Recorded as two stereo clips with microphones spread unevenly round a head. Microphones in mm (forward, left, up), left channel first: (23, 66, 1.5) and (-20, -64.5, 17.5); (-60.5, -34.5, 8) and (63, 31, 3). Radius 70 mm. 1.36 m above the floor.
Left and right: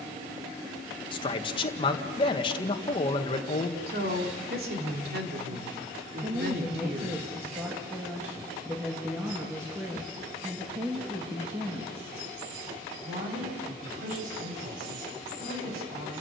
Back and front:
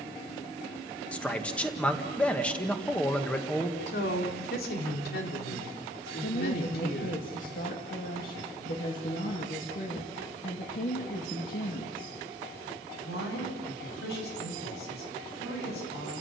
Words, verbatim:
Striped chipmunk vanished in a hole under an old So this he intended to be for The many music was good, the years. start well, the Messianic was clear, and the pace would begin. Why? If he pushes impulses, hurry is fine.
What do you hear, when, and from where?
1.1 s a man speaking: 125° left, 1.9 m
3.9 s a woman speaking: 130° right, 3 m
6.2 s a woman speaking: 175° left, 2.5 m
13.0 s a man speaking: 140° right, 9.5 m